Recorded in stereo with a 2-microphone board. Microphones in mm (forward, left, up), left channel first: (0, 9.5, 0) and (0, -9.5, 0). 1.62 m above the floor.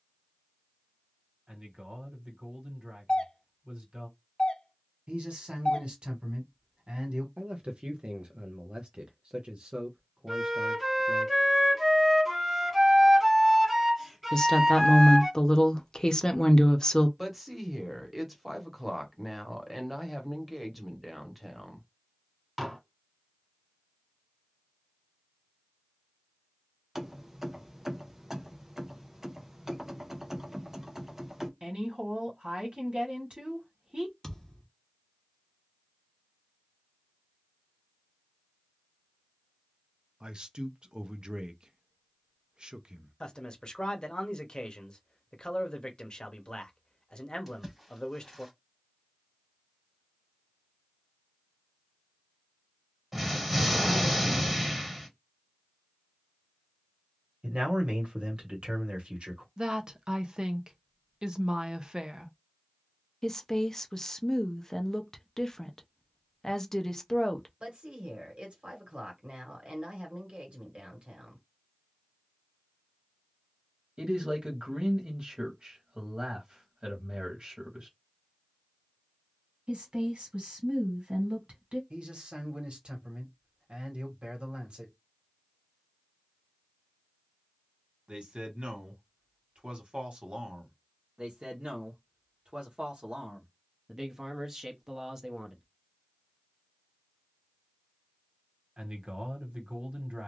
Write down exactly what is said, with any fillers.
And the god of the golden dragon was dumb. He's a sanguineous temperament, and he'll... I left a few things unmolested, such as soap, cornstarch, cloth. Just at that moment, the little casement window of silk... Let's see here, it's five o'clock now, and I have an engagement downtown. Any hole I can get into, he... I stooped over Drake, shook him. Custom has prescribed that on these occasions, the color of the victim shall be black, as an emblem of the wished for... It now remained for them to determine their future. That, I think, is my affair. His face was smooth and looked different, as did his throat. Let's see here, it's five o'clock now, and I have an engagement downtown. It is like a grin in church, a laugh at a marriage service. His face was smooth and looked different. He's a sanguineous temperament, and he'll bear the lancet. They said no, 'twas a false alarm. They said no, 'twas a false alarm. The big farmers shaped the laws they wanted. And the god of the golden dragon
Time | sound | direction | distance
1.5 | a man speaking | 75° right (ahead or behind) | 1.4 m
3.1 | a doorbell | 50° left (ahead or behind) | 0.8 m
5.1 | a man speaking | 80° right | 1.4 m
7.4 | a man speaking | 70° right (ahead or behind) | 0.5 m
10.3 | a flute | 10° right (ahead or behind) | 1.8 m
14.3 | a woman speaking | 40° left (ahead or behind) | 0.7 m
17.2 | a woman speaking | centre (ahead or behind) | 1.0 m
22.6 | dishes clattering | 5° right (ahead or behind) | 1.6 m
26.9 | keys jangling | 20° right (ahead or behind) | 0.6 m
31.6 | a woman speaking | 65° right (ahead or behind) | 1.4 m
34.2 | a thud | 30° left (ahead or behind) | 1.1 m
40.2 | a man speaking | 50° right (ahead or behind) | 0.6 m
43.2 | a man speaking | 45° left (ahead or behind) | 0.8 m
47.5 | a splash | 10° right (ahead or behind) | 1.5 m
53.1 | an explosion | 10° right (ahead or behind) | 1.4 m
57.4 | a man speaking | 80° right | 1.3 m
59.6 | a woman speaking | 35° right (ahead or behind) | 0.6 m
63.2 | a woman speaking | 30° left (ahead or behind) | 0.5 m
67.6 | a woman speaking | 80° right | 1.3 m
74.0 | a man speaking | 60° right (ahead or behind) | 1.1 m
79.7 | a woman speaking | 80° right | 1.5 m
81.9 | a man speaking | 65° right (ahead or behind) | 1.4 m
88.1 | a man speaking | 70° right (ahead or behind) | 1.4 m
91.2 | a man speaking | 55° right (ahead or behind) | 0.9 m
93.9 | a man speaking | 25° right (ahead or behind) | 0.7 m
98.8 | a man speaking | 75° right (ahead or behind) | 1.3 m